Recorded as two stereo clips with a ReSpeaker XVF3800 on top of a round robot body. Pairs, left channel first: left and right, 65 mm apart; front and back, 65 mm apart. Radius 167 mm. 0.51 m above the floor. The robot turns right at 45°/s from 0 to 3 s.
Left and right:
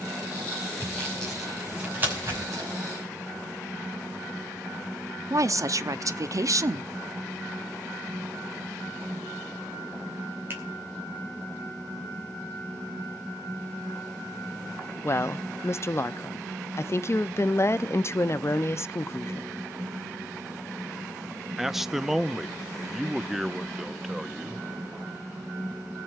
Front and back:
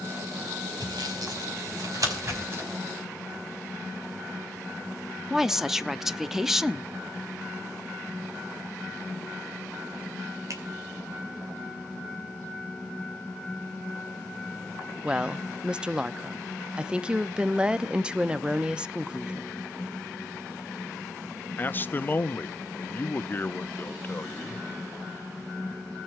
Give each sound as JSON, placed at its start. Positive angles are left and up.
{"t": 0.8, "sound": "sawing", "azimuth_deg": 155, "distance_m": 5.0}
{"t": 5.3, "sound": "a woman speaking", "azimuth_deg": -95, "distance_m": 1.3}
{"t": 10.5, "sound": "a finger snap", "azimuth_deg": -145, "distance_m": 3.5}
{"t": 15.0, "sound": "a woman speaking", "azimuth_deg": 110, "distance_m": 0.8}
{"t": 21.6, "sound": "a man speaking", "azimuth_deg": -10, "distance_m": 1.0}